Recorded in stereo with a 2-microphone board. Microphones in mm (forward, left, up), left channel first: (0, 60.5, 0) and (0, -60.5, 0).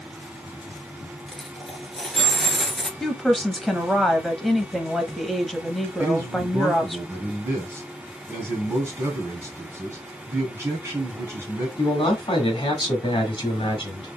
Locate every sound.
1.3 s a dropped coin: centre (ahead or behind), 1.2 m
3.0 s a woman speaking: centre (ahead or behind), 1.1 m
6.0 s a man speaking: 20° right (ahead or behind), 2.5 m
11.8 s a man speaking: 40° left (ahead or behind), 2.5 m